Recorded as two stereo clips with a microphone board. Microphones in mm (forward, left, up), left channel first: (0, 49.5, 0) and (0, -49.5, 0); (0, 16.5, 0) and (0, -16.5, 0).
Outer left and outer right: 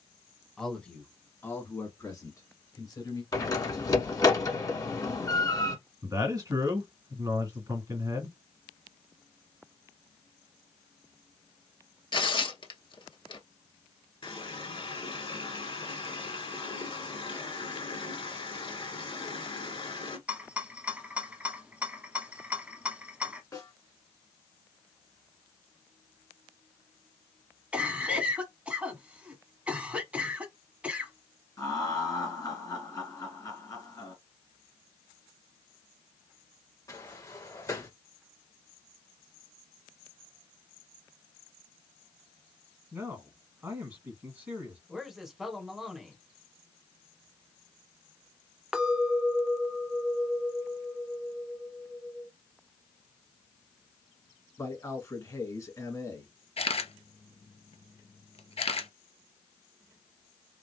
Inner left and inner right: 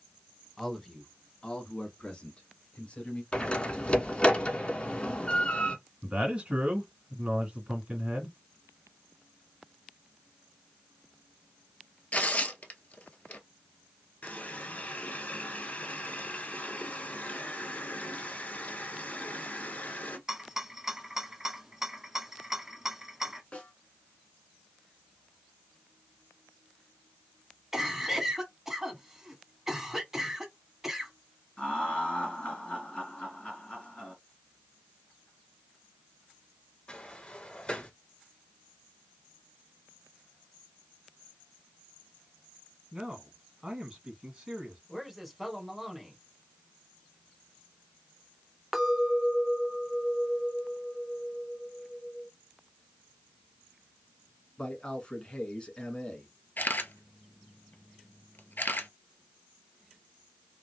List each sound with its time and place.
0.6 s a man speaking: 5° left (ahead or behind), 1.3 m; by 3.2 s 45° left (ahead or behind), 1.9 m
3.3 s a door slam: 35° left (ahead or behind), 1.1 m
6.0 s a man speaking: 35° right (ahead or behind), 2.5 m
12.1 s tearing paper: 50° left (ahead or behind), 0.8 m
14.2 s a running tap: 55° left (ahead or behind), 1.3 m
20.3 s a rattle: 15° right (ahead or behind), 0.7 m
23.5 s a snare drum: 35° left (ahead or behind), 1.8 m
27.7 s a cough: 10° right (ahead or behind), 1.1 m
31.6 s laughter: 40° left (ahead or behind), 2 m
36.9 s a sliding door: 30° left (ahead or behind), 1.0 m
42.9 s a man speaking: 20° right (ahead or behind), 1.6 m
44.9 s a man speaking: 5° right (ahead or behind), 1.3 m
48.7 s a clink: 5° right (ahead or behind), 0.8 m
54.6 s a man speaking: 30° left (ahead or behind), 1.4 m
56.6 s a camera shutter: 75° left (ahead or behind), 0.6 m